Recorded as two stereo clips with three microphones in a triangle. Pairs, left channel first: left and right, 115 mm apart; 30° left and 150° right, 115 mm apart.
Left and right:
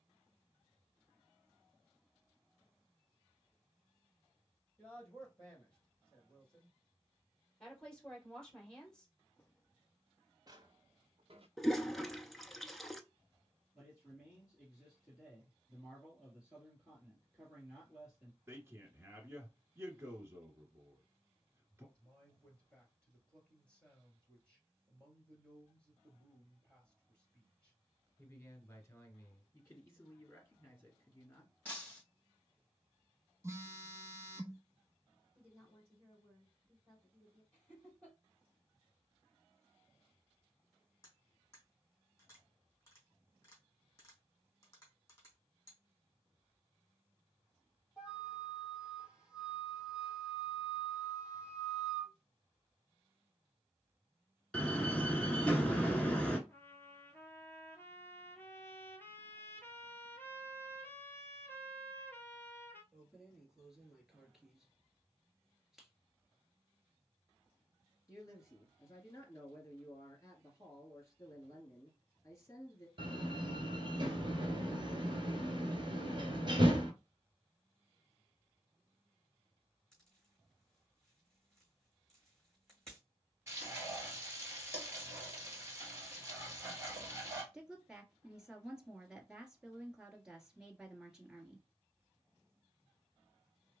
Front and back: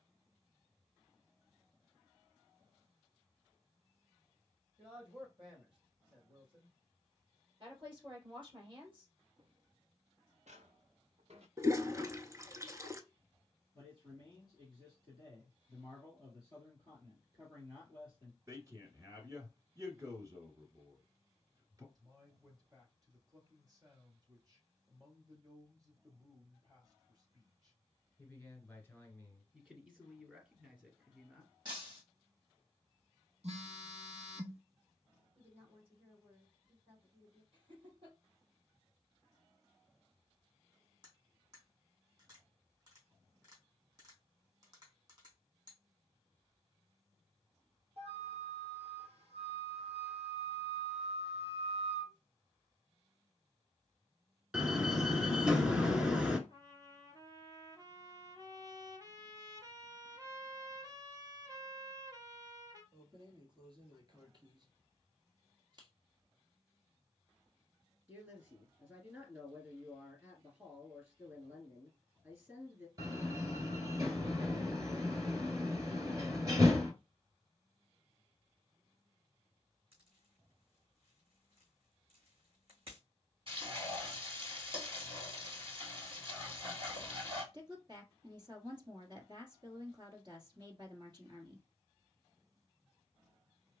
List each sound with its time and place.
4.8 s a man speaking: 165° left, 3.5 m
7.6 s a woman speaking: 170° left, 3 m
9.4 s footsteps: 165° left, 0.7 m; by 11.5 s 125° right, 1.2 m
11.6 s a toilet flushing: 175° left, 0.5 m
13.7 s a man speaking: 170° right, 2 m
18.5 s a man speaking: 135° right, 1.5 m
21.9 s a man speaking: 170° left, 2.5 m
28.2 s a man speaking: 70° left, 1.2 m
29.5 s a man speaking: 135° left, 1.9 m
31.6 s breaking glass: 160° left, 3.5 m
33.4 s a phone buzzing: 155° right, 0.8 m
35.4 s a woman speaking: 175° left, 3.5 m
37.5 s laughter: 170° left, 3 m
41.0 s cutlery clinking: 155° left, 3 m
48.0 s a flute: 175° right, 1.1 m
54.5 s a door slam: 150° left, 1.1 m
56.5 s a trumpet: 160° left, 1.0 m
62.9 s keys jangling: 175° right, 1.4 m
68.1 s a man speaking: 145° left, 2.5 m
73.0 s a door slam: 105° right, 1.4 m
79.9 s a pop: 175° left, 3.5 m
83.5 s frying: 150° right, 1.9 m
87.5 s a woman speaking: 170° right, 1.6 m